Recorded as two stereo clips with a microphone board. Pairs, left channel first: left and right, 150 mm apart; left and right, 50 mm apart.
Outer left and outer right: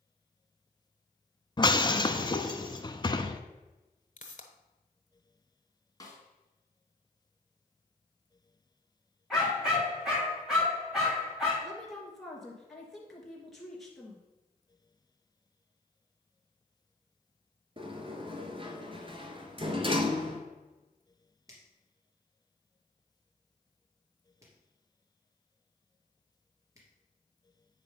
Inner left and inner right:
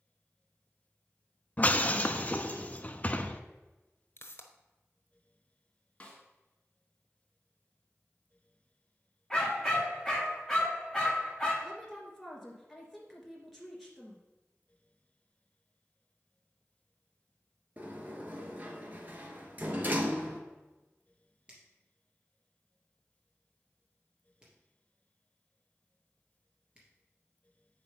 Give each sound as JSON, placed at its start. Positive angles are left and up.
{"t": 1.6, "sound": "breaking glass", "side_deg": 30, "distance_m": 0.6}
{"t": 4.2, "sound": "a pop", "side_deg": 55, "distance_m": 1.0}
{"t": 6.0, "sound": "a snare drum", "side_deg": 25, "distance_m": 1.9}
{"t": 9.3, "sound": "a dog barking", "side_deg": -5, "distance_m": 4.0}
{"t": 11.6, "sound": "a woman speaking", "side_deg": 0, "distance_m": 2.5}
{"t": 17.8, "sound": "a sliding door", "side_deg": -35, "distance_m": 1.2}
{"t": 21.5, "sound": "a finger snap", "side_deg": -20, "distance_m": 3.0}